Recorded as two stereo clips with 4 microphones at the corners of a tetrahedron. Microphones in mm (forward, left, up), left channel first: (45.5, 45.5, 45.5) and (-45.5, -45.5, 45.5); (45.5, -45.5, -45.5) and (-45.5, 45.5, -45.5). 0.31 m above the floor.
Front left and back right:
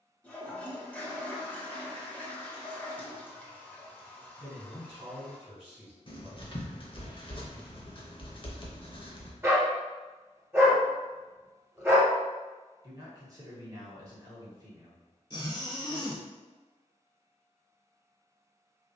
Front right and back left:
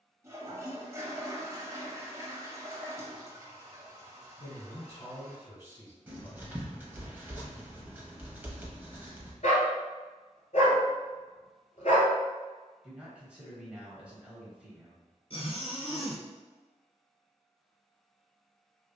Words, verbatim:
And then you tall the first season. Watch this. Do not consider me now as an elegant female.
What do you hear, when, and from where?
0.2 s a toilet flushing: 115° left, 0.7 m
4.4 s a man speaking: 65° right, 1.9 m
6.1 s writing: 70° left, 0.6 m
9.4 s a dog barking: 65° right, 1.1 m
12.8 s a man speaking: 155° right, 1.0 m
15.3 s a zipper: 10° right, 0.8 m